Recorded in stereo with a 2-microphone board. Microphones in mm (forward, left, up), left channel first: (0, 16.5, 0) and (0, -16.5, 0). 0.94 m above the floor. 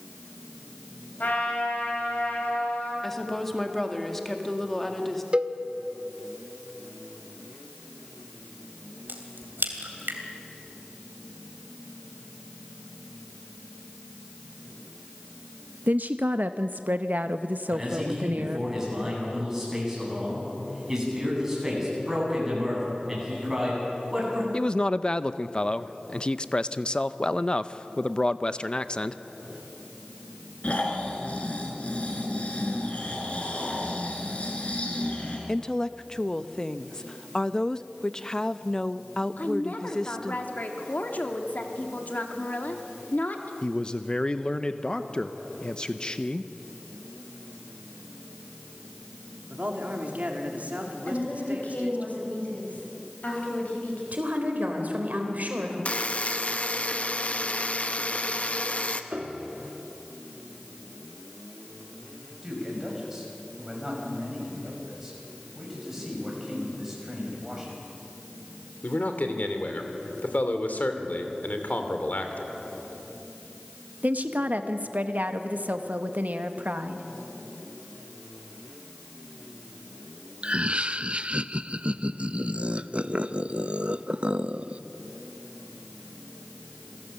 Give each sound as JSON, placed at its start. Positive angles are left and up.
{"t": 1.2, "sound": "a trumpet", "side_deg": 60, "distance_m": 5.0}
{"t": 3.0, "sound": "a woman speaking", "side_deg": 10, "distance_m": 2.0}
{"t": 5.3, "sound": "a cowbell", "side_deg": -35, "distance_m": 1.4}
{"t": 9.1, "sound": "a crack", "side_deg": -85, "distance_m": 2.5}
{"t": 15.9, "sound": "a woman speaking", "side_deg": -60, "distance_m": 0.6}
{"t": 17.7, "sound": "a man speaking", "side_deg": -10, "distance_m": 9.5}
{"t": 24.5, "sound": "a man speaking", "side_deg": 30, "distance_m": 0.5}
{"t": 30.6, "sound": "snoring", "side_deg": 40, "distance_m": 4.0}
{"t": 35.5, "sound": "a woman speaking", "side_deg": 20, "distance_m": 0.7}
{"t": 39.4, "sound": "a woman speaking", "side_deg": 55, "distance_m": 2.0}
{"t": 43.6, "sound": "a man speaking", "side_deg": 25, "distance_m": 0.7}
{"t": 49.5, "sound": "a man speaking", "side_deg": -50, "distance_m": 3.0}
{"t": 51.1, "sound": "a woman speaking", "side_deg": 50, "distance_m": 6.0}
{"t": 54.1, "sound": "a woman speaking", "side_deg": -55, "distance_m": 4.0}
{"t": 55.9, "sound": "a buzzer", "side_deg": 45, "distance_m": 1.0}
{"t": 59.1, "sound": "a piano", "side_deg": -45, "distance_m": 1.8}
{"t": 62.3, "sound": "a man speaking", "side_deg": -10, "distance_m": 6.5}
{"t": 68.8, "sound": "a man speaking", "side_deg": 60, "distance_m": 2.5}
{"t": 74.0, "sound": "a woman speaking", "side_deg": -60, "distance_m": 1.3}
{"t": 80.4, "sound": "laughter", "side_deg": -40, "distance_m": 0.6}